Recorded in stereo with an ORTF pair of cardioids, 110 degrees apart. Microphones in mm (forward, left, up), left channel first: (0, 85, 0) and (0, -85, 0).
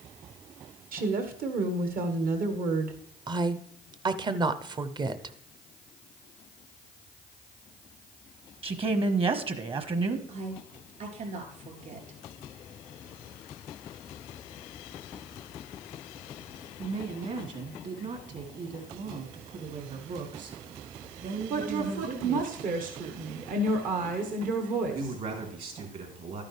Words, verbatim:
She left the room without another word. I, I cannot forget. She came in yesterday afternoon. I, I cannot forget. You may imagine it did not take Edith long to put away her books. Then but your foot must bear scrutiny, and your eyes and your voice. We would rather be stupid and polite.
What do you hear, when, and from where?
0.9 s a woman speaking: 60° right, 1.6 m
3.3 s a woman speaking: 25° right, 0.7 m
8.6 s a woman speaking: 35° right, 1.2 m
10.3 s a woman speaking: 55° right, 4 m
16.8 s a woman speaking: 55° right, 2.5 m
21.5 s a woman speaking: 60° right, 1.2 m
24.9 s a man speaking: 55° right, 3.5 m